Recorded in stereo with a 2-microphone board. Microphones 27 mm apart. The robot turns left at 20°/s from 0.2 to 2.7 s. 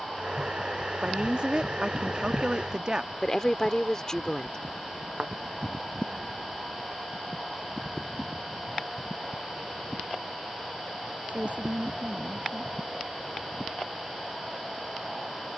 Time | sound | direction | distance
1.0 | a woman speaking | 80° right | ?
3.2 | a woman speaking | 25° left (ahead or behind) | ?
5.2 | a thud | 85° right | ?
11.3 | a woman speaking | 55° right (ahead or behind) | ?